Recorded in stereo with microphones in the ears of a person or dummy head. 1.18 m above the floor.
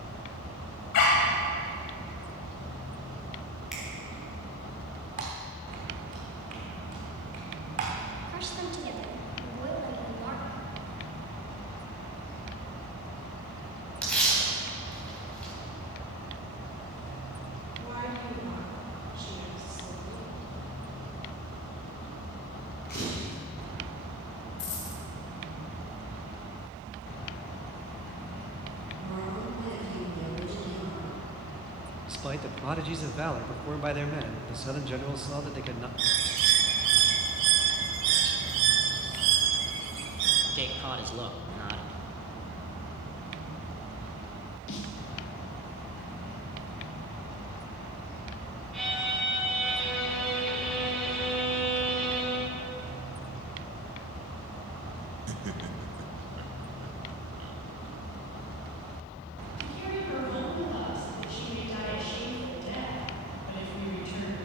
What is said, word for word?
Crush them together. Avoid letting them mark. Why do you mark? She asked slowly. Despite the prodigies of valor performed by their men, the Southern generals saw that they could not. Jake caught his look, nodded.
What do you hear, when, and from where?
0.9 s a dog barking: 55° left (ahead or behind), 1.4 m
3.7 s a finger snap: centre (ahead or behind), 3.5 m
5.2 s typing on a keyboard: 30° right (ahead or behind), 1.0 m
8.3 s a woman speaking: 60° right (ahead or behind), 2.5 m
14.0 s tearing paper: 5° left (ahead or behind), 3.5 m
17.8 s a woman speaking: 20° right (ahead or behind), 3.5 m
22.9 s a camera shutter: 45° left (ahead or behind), 2.5 m
24.6 s a dropped coin: 65° left (ahead or behind), 2 m
29.0 s a woman speaking: 40° right (ahead or behind), 4.5 m
32.1 s a man speaking: 5° right (ahead or behind), 0.6 m
36.0 s a bird: 65° right (ahead or behind), 0.7 m
40.5 s a man speaking: 10° right (ahead or behind), 0.9 m
44.7 s a snare drum: 70° left (ahead or behind), 1.2 m
48.7 s a violin: centre (ahead or behind), 2.5 m
55.3 s laughter: 75° right (ahead or behind), 0.9 m
59.6 s a woman speaking: 85° left, 5 m